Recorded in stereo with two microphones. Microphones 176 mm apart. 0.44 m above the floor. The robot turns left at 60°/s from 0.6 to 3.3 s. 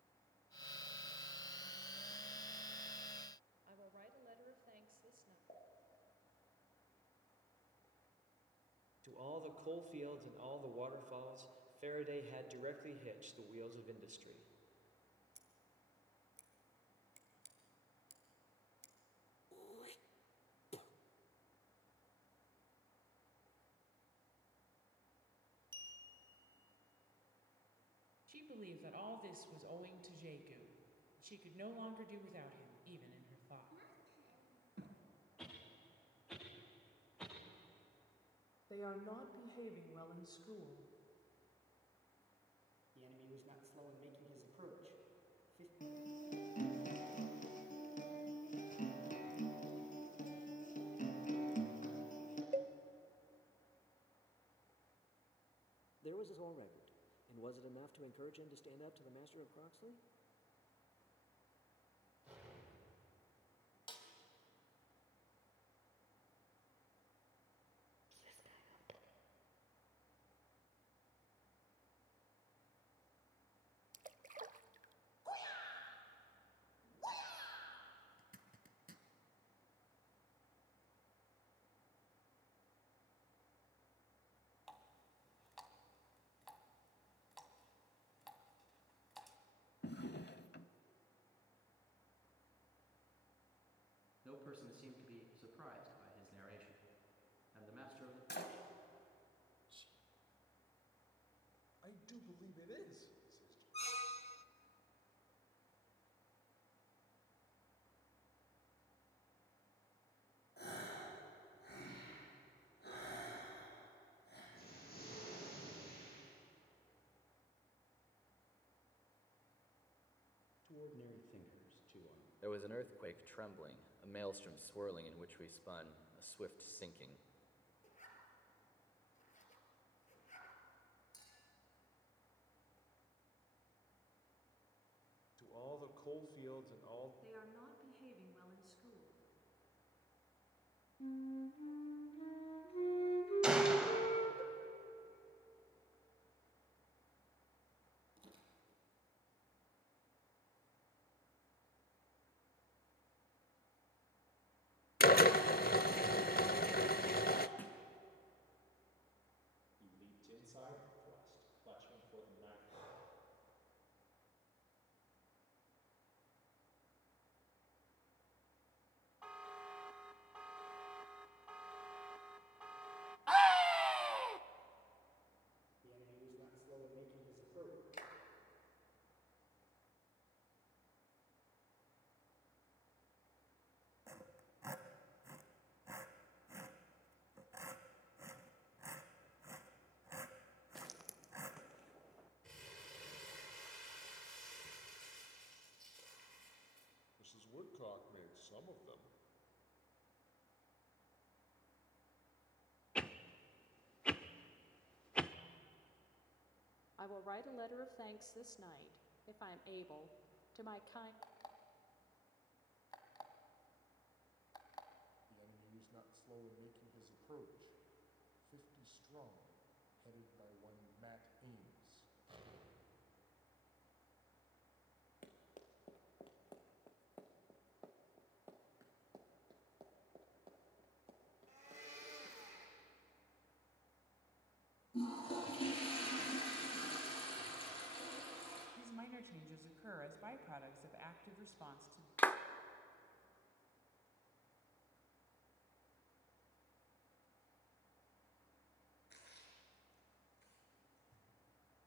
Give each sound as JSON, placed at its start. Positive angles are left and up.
{"t": 3.7, "sound": "a woman speaking", "side_deg": -55, "distance_m": 1.9}
{"t": 5.5, "sound": "a pop", "side_deg": 45, "distance_m": 6.0}
{"t": 9.0, "sound": "a man speaking", "side_deg": -45, "distance_m": 1.9}
{"t": 15.3, "sound": "scissors", "side_deg": -70, "distance_m": 1.8}
{"t": 19.5, "sound": "throat clearing", "side_deg": 35, "distance_m": 0.7}
{"t": 25.7, "sound": "a clink", "side_deg": -25, "distance_m": 3.5}
{"t": 28.3, "sound": "a woman speaking", "side_deg": -55, "distance_m": 2.0}
{"t": 33.7, "sound": "a child speaking", "side_deg": -75, "distance_m": 3.5}
{"t": 35.4, "sound": "a whoosh", "side_deg": 5, "distance_m": 7.5}
{"t": 38.7, "sound": "a woman speaking", "side_deg": 25, "distance_m": 1.9}
{"t": 43.0, "sound": "a man speaking", "side_deg": -40, "distance_m": 3.5}
{"t": 45.8, "sound": "a guitar", "side_deg": 50, "distance_m": 2.5}
{"t": 52.5, "sound": "a cowbell", "side_deg": -45, "distance_m": 0.9}
{"t": 56.0, "sound": "a man speaking", "side_deg": 35, "distance_m": 0.8}
{"t": 62.2, "sound": "an explosion", "side_deg": -5, "distance_m": 9.0}
{"t": 63.9, "sound": "a snare drum", "side_deg": 25, "distance_m": 3.0}
{"t": 68.1, "sound": "whispering", "side_deg": -40, "distance_m": 1.4}
{"t": 73.9, "sound": "a splash", "side_deg": -50, "distance_m": 0.5}
{"t": 75.2, "sound": "a shout", "side_deg": 20, "distance_m": 3.5}
{"t": 78.2, "sound": "a zipper", "side_deg": -55, "distance_m": 1.7}
{"t": 84.7, "sound": "a running tap", "side_deg": 0, "distance_m": 2.5}
{"t": 89.8, "sound": "a drawer", "side_deg": 75, "distance_m": 0.6}
{"t": 94.2, "sound": "a man speaking", "side_deg": -5, "distance_m": 6.0}
{"t": 98.3, "sound": "a door slam", "side_deg": 70, "distance_m": 2.5}
{"t": 99.7, "sound": "whispering", "side_deg": -30, "distance_m": 1.5}
{"t": 101.8, "sound": "a man speaking", "side_deg": 20, "distance_m": 2.0}
{"t": 103.7, "sound": "a squeak", "side_deg": 40, "distance_m": 0.6}
{"t": 110.6, "sound": "a gasp", "side_deg": 70, "distance_m": 9.0}
{"t": 114.5, "sound": "an explosion", "side_deg": 60, "distance_m": 10.0}
{"t": 120.7, "sound": "a man speaking", "side_deg": 45, "distance_m": 1.9}
{"t": 122.4, "sound": "a man speaking", "side_deg": 10, "distance_m": 1.2}
{"t": 127.8, "sound": "a zipper", "side_deg": 45, "distance_m": 3.0}
{"t": 131.1, "sound": "a clink", "side_deg": 20, "distance_m": 6.0}
{"t": 135.4, "sound": "a man speaking", "side_deg": 25, "distance_m": 1.8}
{"t": 137.2, "sound": "a woman speaking", "side_deg": 0, "distance_m": 4.5}
{"t": 141.0, "sound": "a flute", "side_deg": 35, "distance_m": 2.5}
{"t": 143.4, "sound": "a gunshot", "side_deg": -5, "distance_m": 3.0}
{"t": 148.2, "sound": "tearing paper", "side_deg": -30, "distance_m": 4.5}
{"t": 155.0, "sound": "a drill", "side_deg": 60, "distance_m": 0.8}
{"t": 157.6, "sound": "a thud", "side_deg": 10, "distance_m": 2.5}
{"t": 159.8, "sound": "a man speaking", "side_deg": -20, "distance_m": 8.5}
{"t": 162.7, "sound": "breathing", "side_deg": 40, "distance_m": 6.5}
{"t": 169.2, "sound": "a buzzer", "side_deg": -5, "distance_m": 0.7}
{"t": 173.3, "sound": "a scream", "side_deg": -5, "distance_m": 0.8}
{"t": 175.8, "sound": "a man speaking", "side_deg": -25, "distance_m": 8.5}
{"t": 177.9, "sound": "a clap", "side_deg": 45, "distance_m": 2.5}
{"t": 184.1, "sound": "sawing", "side_deg": -15, "distance_m": 1.3}
{"t": 190.8, "sound": "footsteps", "side_deg": 0, "distance_m": 0.5}
{"t": 192.4, "sound": "crumpling", "side_deg": 5, "distance_m": 7.5}
{"t": 197.2, "sound": "a man speaking", "side_deg": 40, "distance_m": 1.6}
{"t": 202.9, "sound": "a whoosh", "side_deg": 5, "distance_m": 0.7}
{"t": 207.0, "sound": "a woman speaking", "side_deg": 20, "distance_m": 1.1}
{"t": 211.2, "sound": "an alarm clock", "side_deg": 25, "distance_m": 1.9}
{"t": 215.3, "sound": "a man speaking", "side_deg": -30, "distance_m": 2.0}
{"t": 222.3, "sound": "an explosion", "side_deg": -30, "distance_m": 1.9}
{"t": 225.2, "sound": "running footsteps", "side_deg": 55, "distance_m": 2.0}
{"t": 231.5, "sound": "a blender", "side_deg": -40, "distance_m": 6.5}
{"t": 234.9, "sound": "a toilet flushing", "side_deg": 30, "distance_m": 5.0}
{"t": 238.8, "sound": "a woman speaking", "side_deg": -15, "distance_m": 2.0}
{"t": 242.2, "sound": "a clap", "side_deg": 10, "distance_m": 0.9}
{"t": 249.1, "sound": "a splash", "side_deg": 70, "distance_m": 6.0}